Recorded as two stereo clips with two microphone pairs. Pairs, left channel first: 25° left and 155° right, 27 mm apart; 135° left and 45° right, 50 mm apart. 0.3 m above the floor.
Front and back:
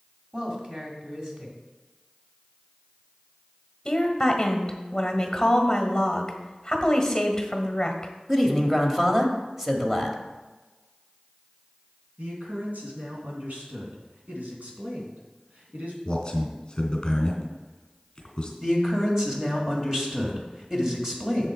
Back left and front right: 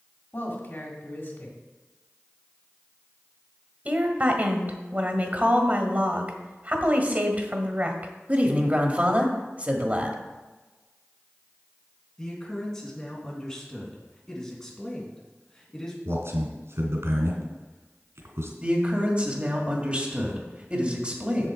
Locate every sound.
0.3 s a man speaking: 155° left, 2 m
3.9 s a woman speaking: 25° right, 1.4 m
8.3 s a man speaking: 75° right, 1.3 m
12.2 s a man speaking: 150° right, 3 m
16.1 s a man speaking: 40° right, 2.5 m
18.6 s a man speaking: 95° right, 1.7 m